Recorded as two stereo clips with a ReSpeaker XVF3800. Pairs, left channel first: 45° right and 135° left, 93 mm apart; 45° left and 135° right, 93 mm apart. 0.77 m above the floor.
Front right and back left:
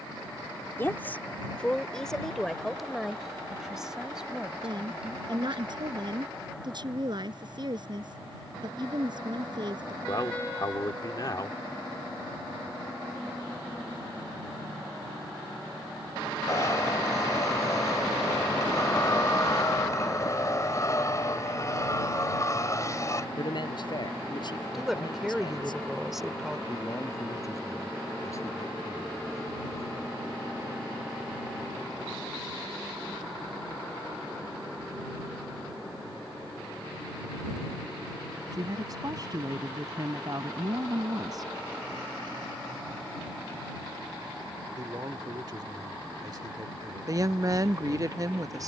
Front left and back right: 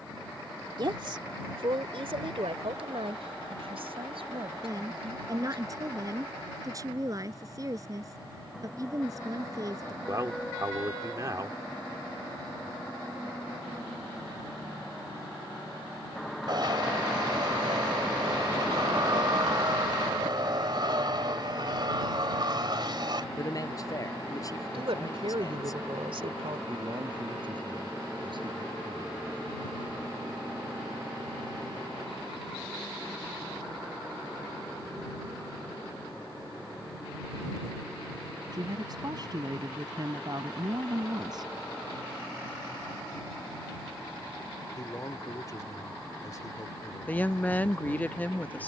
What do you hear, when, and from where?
0.8 s a woman speaking: 110° right; by 5.6 s 145° right
4.6 s a woman speaking: 170° left
10.1 s a man speaking: 85° right
16.5 s a zipper: 100° right
23.4 s a man speaking: 5° right
24.7 s a woman speaking: 140° right
26.7 s a man speaking: 100° right
38.5 s a woman speaking: straight behind
44.8 s a man speaking: 95° left
47.1 s a woman speaking: 110° left